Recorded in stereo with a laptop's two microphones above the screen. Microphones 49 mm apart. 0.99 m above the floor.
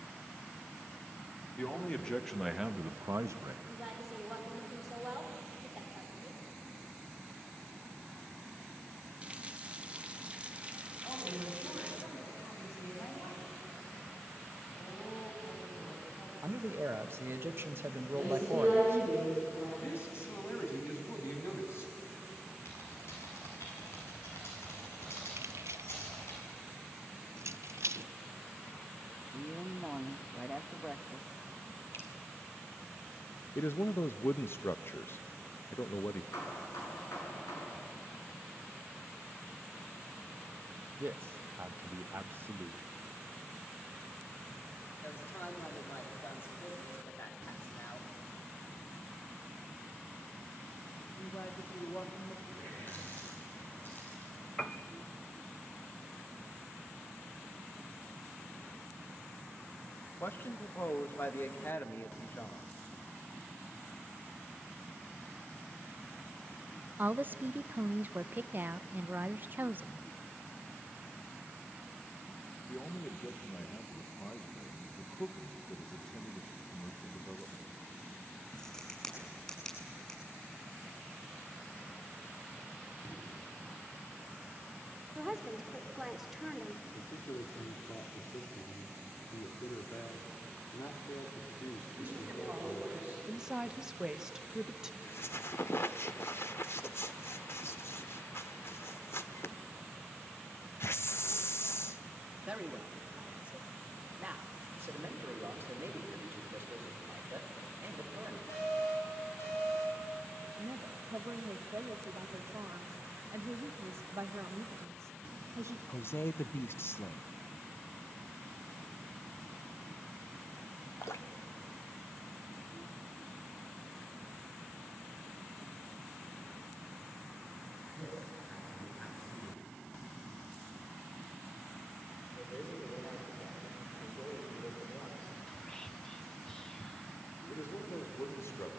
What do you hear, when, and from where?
1.6 s a man speaking: 25° left (ahead or behind), 2 m; by 3.5 s 75° right (ahead or behind), 1.2 m
3.6 s a woman speaking: 5° right (ahead or behind), 3.5 m
9.2 s a running tap: 25° right (ahead or behind), 0.6 m
11.0 s a woman speaking: 55° left (ahead or behind), 6.5 m
14.8 s a woman speaking: 70° left (ahead or behind), 7.5 m
16.4 s a man speaking: 50° right (ahead or behind), 1.2 m
18.1 s a woman speaking: 20° left (ahead or behind), 9.5 m
19.8 s a man speaking: 55° left (ahead or behind), 6 m
22.6 s typing on a keyboard: 60° left (ahead or behind), 8.5 m
25.4 s keys jangling: 65° right (ahead or behind), 0.5 m
29.3 s a man speaking: 5° right (ahead or behind), 0.8 m
31.9 s dripping: 60° left (ahead or behind), 3 m
33.5 s a man speaking: 50° left (ahead or behind), 0.6 m
36.3 s hammering: 85° left, 6 m
41.0 s a man speaking: 50° right (ahead or behind), 0.6 m
45.0 s a man speaking: 50° left (ahead or behind), 2.5 m
51.2 s a woman speaking: 50° left (ahead or behind), 2 m
52.5 s a running tap: 40° left (ahead or behind), 6 m
54.6 s a piano: 10° left (ahead or behind), 1.1 m
60.2 s a man speaking: 45° left (ahead or behind), 1.6 m
67.0 s a woman speaking: 40° right (ahead or behind), 0.6 m
72.7 s a man speaking: 15° left (ahead or behind), 1.0 m
78.5 s a crack: 15° left (ahead or behind), 8 m
83.0 s an explosion: 50° right (ahead or behind), 3 m
85.2 s a woman speaking: centre (ahead or behind), 3 m
86.8 s a man speaking: 75° left (ahead or behind), 2 m
91.9 s a man speaking: 25° right (ahead or behind), 7.5 m
93.3 s a woman speaking: 10° right (ahead or behind), 0.9 m
95.0 s a squeak: 55° left (ahead or behind), 1.0 m
100.8 s a hiss: 55° left (ahead or behind), 0.7 m
102.5 s a man speaking: 25° right (ahead or behind), 1.7 m
104.7 s a man speaking: 40° right (ahead or behind), 3 m
108.5 s an alarm: 65° left (ahead or behind), 7.5 m
110.6 s a woman speaking: 65° right (ahead or behind), 1.3 m
115.9 s a man speaking: 50° left (ahead or behind), 0.6 m
121.0 s dripping: 70° left (ahead or behind), 1.0 m
128.0 s a man speaking: 15° left (ahead or behind), 7.5 m
132.3 s a man speaking: 25° left (ahead or behind), 4 m
135.5 s whispering: 15° left (ahead or behind), 1.1 m
137.5 s a man speaking: 65° left (ahead or behind), 3 m